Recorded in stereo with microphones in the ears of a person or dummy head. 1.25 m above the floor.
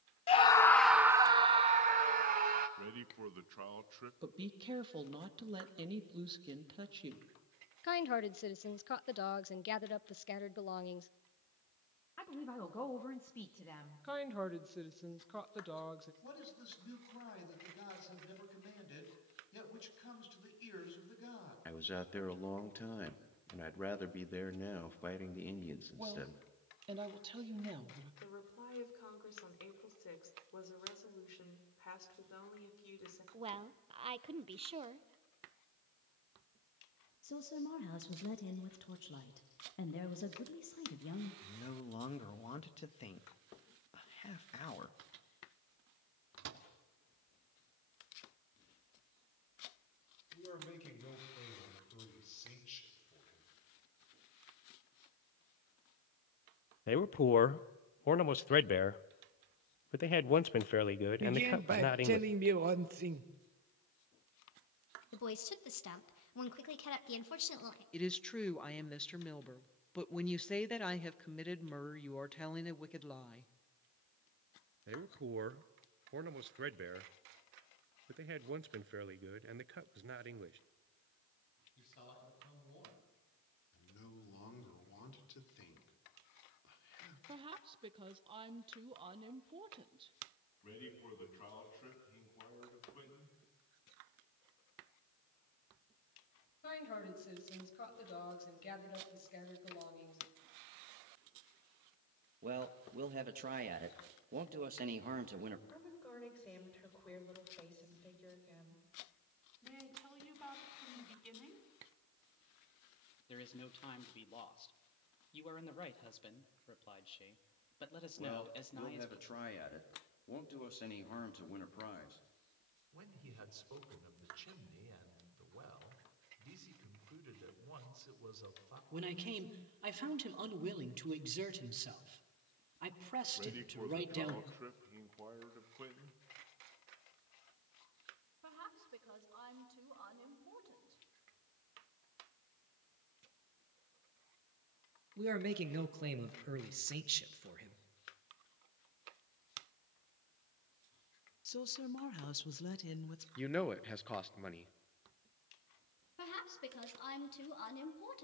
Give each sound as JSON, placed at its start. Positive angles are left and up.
{"t": 0.3, "sound": "a scream", "side_deg": 30, "distance_m": 0.6}
{"t": 2.8, "sound": "a man speaking", "side_deg": -80, "distance_m": 1.1}
{"t": 4.2, "sound": "a woman speaking", "side_deg": -25, "distance_m": 2.0}
{"t": 7.8, "sound": "a woman speaking", "side_deg": 55, "distance_m": 0.6}
{"t": 12.2, "sound": "a woman speaking", "side_deg": 10, "distance_m": 1.8}
{"t": 14.0, "sound": "a woman speaking", "side_deg": -5, "distance_m": 1.2}
{"t": 16.2, "sound": "a man speaking", "side_deg": 65, "distance_m": 6.5}
{"t": 21.6, "sound": "a man speaking", "side_deg": 15, "distance_m": 1.8}
{"t": 26.0, "sound": "a woman speaking", "side_deg": -25, "distance_m": 2.5}
{"t": 28.2, "sound": "a woman speaking", "side_deg": 65, "distance_m": 3.5}
{"t": 33.3, "sound": "a woman speaking", "side_deg": -30, "distance_m": 0.9}
{"t": 37.2, "sound": "a woman speaking", "side_deg": 50, "distance_m": 1.7}
{"t": 41.4, "sound": "a man speaking", "side_deg": 25, "distance_m": 1.2}
{"t": 45.0, "sound": "a microwave", "side_deg": -65, "distance_m": 2.0}
{"t": 50.3, "sound": "a man speaking", "side_deg": 40, "distance_m": 6.5}
{"t": 56.9, "sound": "a man speaking", "side_deg": 40, "distance_m": 0.6}
{"t": 61.2, "sound": "a man speaking", "side_deg": -50, "distance_m": 1.2}
{"t": 65.1, "sound": "a woman speaking", "side_deg": 75, "distance_m": 1.8}
{"t": 67.9, "sound": "a woman speaking", "side_deg": 10, "distance_m": 1.0}
{"t": 74.9, "sound": "a man speaking", "side_deg": -50, "distance_m": 0.8}
{"t": 81.8, "sound": "a man speaking", "side_deg": 50, "distance_m": 7.5}
{"t": 83.7, "sound": "a man speaking", "side_deg": 65, "distance_m": 4.0}
{"t": 87.3, "sound": "a woman speaking", "side_deg": -25, "distance_m": 0.9}
{"t": 90.6, "sound": "a man speaking", "side_deg": 35, "distance_m": 9.5}
{"t": 96.6, "sound": "a woman speaking", "side_deg": 55, "distance_m": 7.0}
{"t": 102.4, "sound": "a man speaking", "side_deg": -45, "distance_m": 1.8}
{"t": 105.7, "sound": "a woman speaking", "side_deg": 15, "distance_m": 6.0}
{"t": 109.6, "sound": "a woman speaking", "side_deg": 0, "distance_m": 5.0}
{"t": 113.3, "sound": "a man speaking", "side_deg": 30, "distance_m": 1.7}
{"t": 118.2, "sound": "a man speaking", "side_deg": 40, "distance_m": 2.0}
{"t": 122.9, "sound": "a man speaking", "side_deg": -75, "distance_m": 3.5}
{"t": 128.9, "sound": "a man speaking", "side_deg": -45, "distance_m": 2.5}
{"t": 133.4, "sound": "a man speaking", "side_deg": -15, "distance_m": 1.9}
{"t": 138.4, "sound": "a woman speaking", "side_deg": -90, "distance_m": 4.0}
{"t": 145.2, "sound": "a man speaking", "side_deg": -45, "distance_m": 1.3}
{"t": 151.4, "sound": "a woman speaking", "side_deg": 65, "distance_m": 1.1}
{"t": 153.4, "sound": "a man speaking", "side_deg": 5, "distance_m": 0.9}
{"t": 156.2, "sound": "a woman speaking", "side_deg": 55, "distance_m": 3.0}